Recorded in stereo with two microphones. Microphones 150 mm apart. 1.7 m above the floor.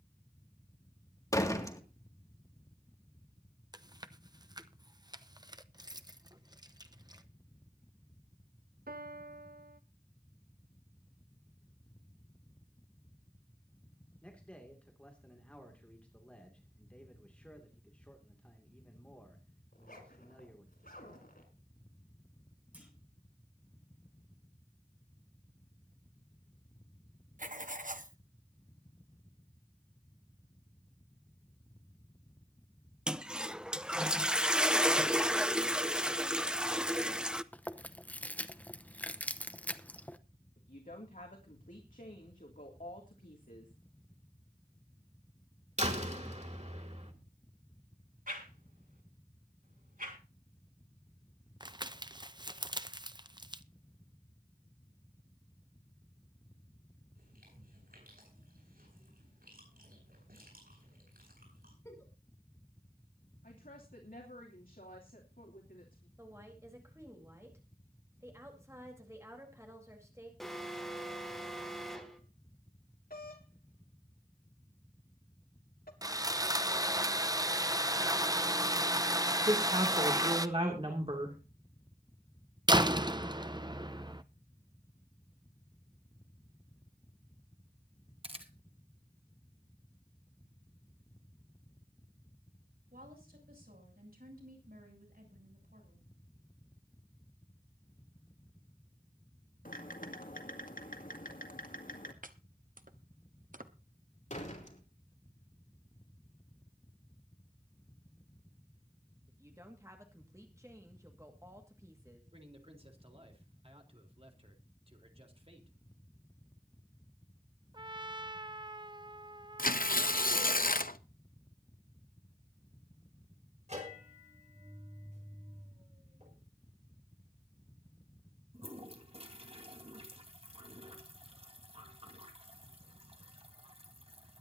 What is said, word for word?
Next day, it took less than an hour to reach the ledge, and David was sure that he could shorten the time even more when he was familiar with the slope. If you don't have a complete change, you'll go all to pieces. I trust that never again shall I set foot within its... The white is a cream white. The outsides of the outer petals are staked... This castle will outnumber. Wallace took the sword and turned to meet Murray with Edmund in the portal. If you don't have a complete change, you'll go all to pieces. Bringing the princess to life. I ought to have left her to her just fate.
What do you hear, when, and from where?
1.3 s a door slam: 20° left (ahead or behind), 2.0 m
3.7 s chewing: 30° right (ahead or behind), 0.8 m
5.7 s keys jangling: 25° right (ahead or behind), 0.9 m
8.9 s a piano: 85° right, 0.7 m
14.2 s a man speaking: 5° left (ahead or behind), 2.5 m
19.7 s a zipper: 75° left (ahead or behind), 5 m
22.7 s a clunk: 10° right (ahead or behind), 6 m
27.4 s writing: 60° right (ahead or behind), 1.3 m
33.1 s a toilet flushing: 5° right (ahead or behind), 0.6 m
37.5 s chewing: 10° left (ahead or behind), 0.8 m
40.6 s a woman speaking: 60° left (ahead or behind), 2.5 m
45.8 s a door slam: 50° right (ahead or behind), 2.5 m
48.3 s a whoosh: 65° right (ahead or behind), 3.5 m
51.6 s crumpling: 30° right (ahead or behind), 0.6 m
57.1 s chewing: 80° right, 10 m
61.9 s a giggle: 20° left (ahead or behind), 6.5 m
63.4 s a woman speaking: 70° left (ahead or behind), 3 m
66.2 s a woman speaking: 20° right (ahead or behind), 4 m
70.4 s an alarm: centre (ahead or behind), 3 m
73.1 s a doorbell: 75° left (ahead or behind), 2 m
76.0 s sawing: 25° right (ahead or behind), 0.7 m
79.5 s a woman speaking: 40° right (ahead or behind), 2.5 m
82.7 s a door slam: 30° right (ahead or behind), 0.7 m
88.2 s a camera shutter: 40° right (ahead or behind), 2 m
92.9 s a woman speaking: 85° right, 8 m
99.7 s typing on a keyboard: 65° left (ahead or behind), 2 m
102.2 s chopping: 65° right (ahead or behind), 1.2 m
104.3 s a door slam: 55° left (ahead or behind), 3.5 m
109.3 s a woman speaking: 20° right (ahead or behind), 1.9 m
112.3 s a man speaking: 40° right (ahead or behind), 4 m
117.7 s a trumpet: 30° right (ahead or behind), 0.5 m
119.6 s tearing paper: 70° left (ahead or behind), 0.8 m
123.7 s a bell: 50° right (ahead or behind), 6 m
128.5 s a toilet flushing: 40° right (ahead or behind), 3 m